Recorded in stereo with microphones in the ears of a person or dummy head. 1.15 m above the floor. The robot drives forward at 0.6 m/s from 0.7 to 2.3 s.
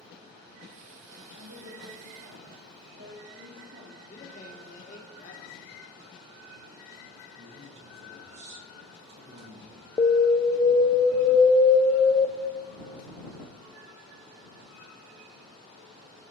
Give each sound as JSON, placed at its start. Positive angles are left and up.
{"t": 1.3, "sound": "a woman speaking", "side_deg": -70, "distance_m": 2.5}
{"t": 4.1, "sound": "a man speaking", "side_deg": 45, "distance_m": 3.0}
{"t": 7.4, "sound": "a man speaking", "side_deg": -75, "distance_m": 4.5}
{"t": 10.0, "sound": "an alarm", "side_deg": 25, "distance_m": 0.5}